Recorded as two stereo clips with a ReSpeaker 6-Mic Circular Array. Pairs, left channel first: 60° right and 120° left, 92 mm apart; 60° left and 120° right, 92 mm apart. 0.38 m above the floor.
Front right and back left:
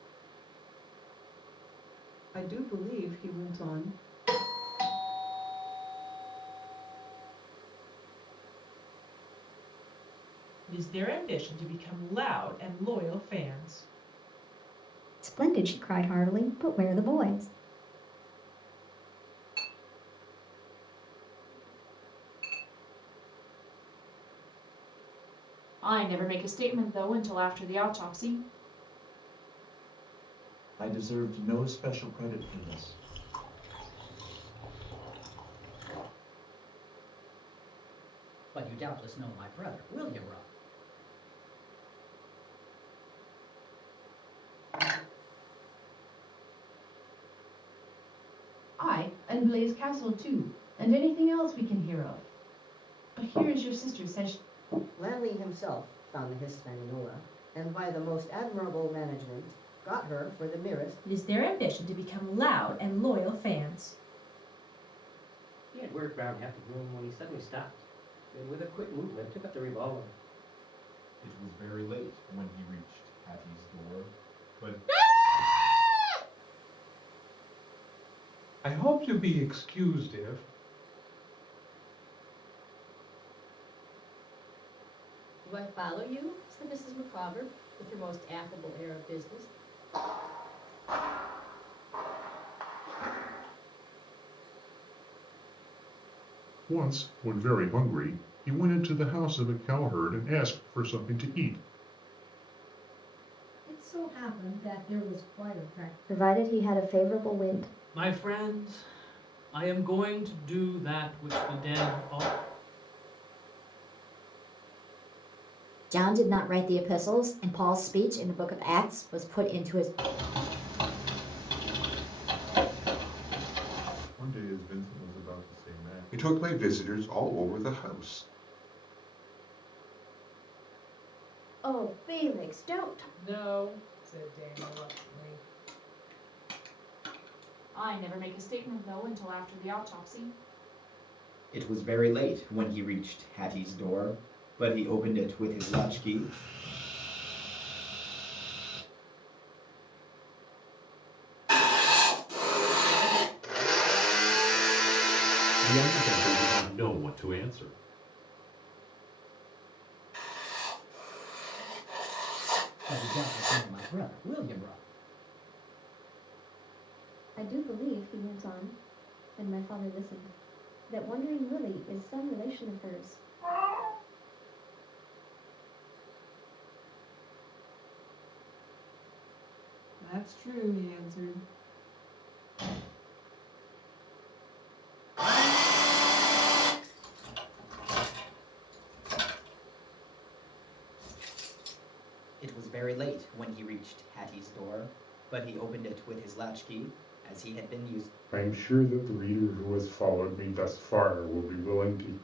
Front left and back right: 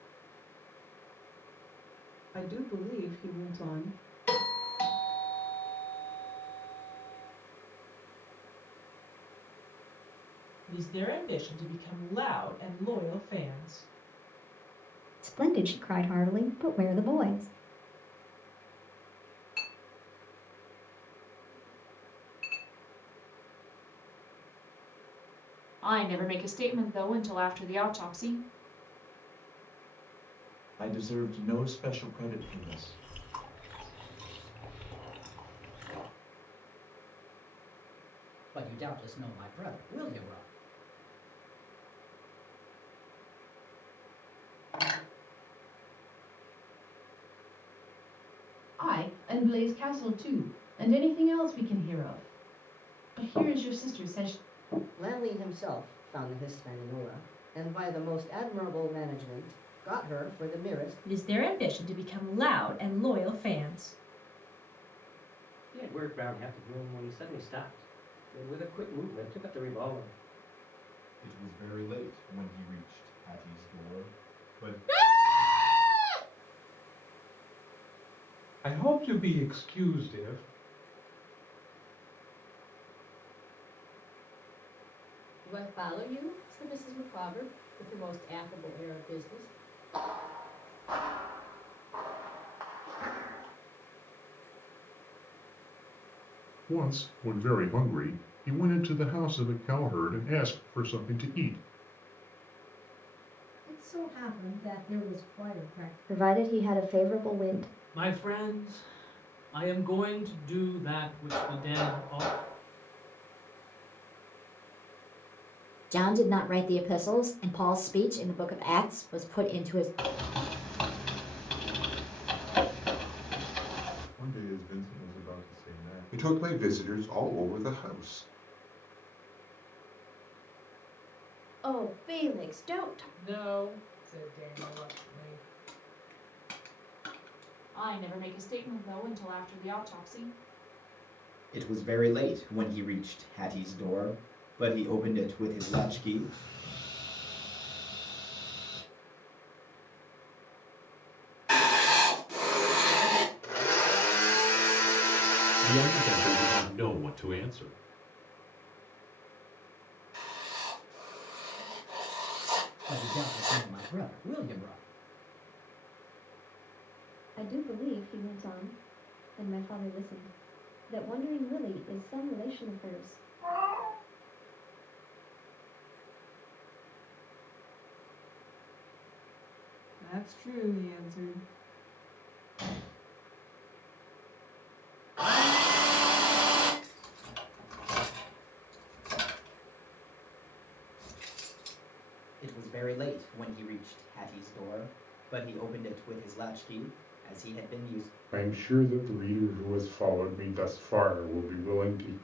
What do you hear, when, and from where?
2.3 s a woman speaking: 20° left, 1.1 m
4.3 s a doorbell: 80° left, 1.3 m
10.7 s a woman speaking: 35° left, 1.8 m
15.2 s a woman speaking: 150° right, 0.8 m
19.6 s a clink: 155° left, 2.5 m
25.8 s a woman speaking: 150° left, 2 m
30.8 s a man speaking: 145° left, 1.5 m
32.4 s chewing: 45° right, 1.2 m
38.5 s a man speaking: 175° right, 2 m
44.7 s cutlery clinking: 55° left, 1.1 m
48.8 s a woman speaking: 175° left, 1.7 m
53.4 s knocking: 150° left, 3.5 m
55.0 s a man speaking: 65° right, 1.2 m
61.0 s a woman speaking: 20° right, 1.2 m
65.7 s a man speaking: 165° left, 2.5 m
71.2 s a man speaking: 170° left, 3.5 m
74.9 s a scream: 80° left, 1.0 m
78.6 s a man speaking: 50° left, 1.4 m
85.5 s a woman speaking: 20° left, 1.2 m
89.9 s footsteps: 165° left, 0.9 m; by 93.5 s straight behind, 3.5 m
96.7 s a man speaking: 70° left, 0.8 m
103.7 s a woman speaking: 175° right, 3 m
106.1 s a woman speaking: 65° right, 0.8 m
107.9 s a man speaking: 45° left, 1.3 m
111.3 s a gunshot: 150° left, 3 m
115.9 s a woman speaking: 95° left, 0.9 m
120.0 s a bird: 145° left, 1.1 m
124.2 s a man speaking: 70° left, 1.4 m
126.1 s a man speaking: 140° right, 1.1 m
131.6 s a woman speaking: 30° right, 0.9 m
133.2 s a woman speaking: 60° right, 1.7 m
134.6 s crushing: 135° left, 2 m
137.7 s a woman speaking: 75° left, 1.4 m
141.5 s a man speaking: 175° right, 3.5 m
145.6 s sawing: 35° left, 1.9 m
151.5 s writing: 145° left, 3 m
153.4 s a blender: 15° left, 0.6 m
155.6 s a man speaking: 30° right, 1.1 m
160.1 s writing: 140° right, 1.5 m
162.9 s a man speaking: 160° left, 3.5 m
167.4 s a woman speaking: straight ahead, 1.1 m
173.4 s a cat meowing: 175° right, 2.5 m
180.0 s a woman speaking: 165° left, 2.5 m
182.6 s a gunshot: 150° left, 3 m
185.2 s a hair dryer: 170° left, 1.7 m
186.8 s keys jangling: 145° left, 2.5 m
192.4 s a man speaking: 25° left, 1.0 m
198.3 s a man speaking: 85° right, 1.1 m